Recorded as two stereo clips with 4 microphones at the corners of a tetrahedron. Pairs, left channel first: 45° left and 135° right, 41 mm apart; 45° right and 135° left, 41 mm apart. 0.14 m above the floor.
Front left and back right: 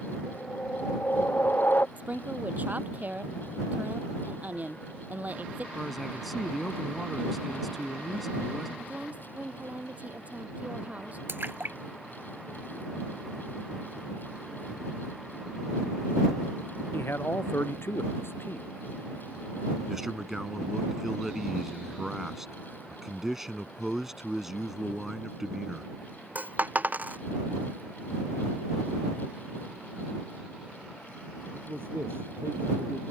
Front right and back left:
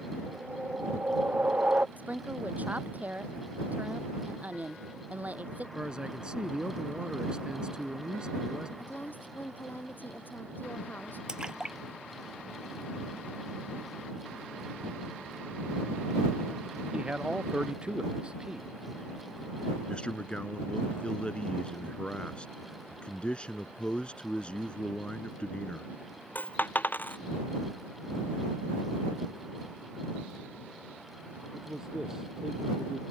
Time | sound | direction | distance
0.3 | a whoosh | 85° left | ?
2.0 | a woman speaking | straight behind | ?
5.8 | a man speaking | 135° left | ?
8.8 | a woman speaking | 85° right | ?
11.3 | a splash | 160° right | ?
16.9 | a man speaking | 65° left | ?
19.9 | a man speaking | 60° right | ?
26.4 | a dropped coin | 90° right | ?
31.5 | a man speaking | 155° right | ?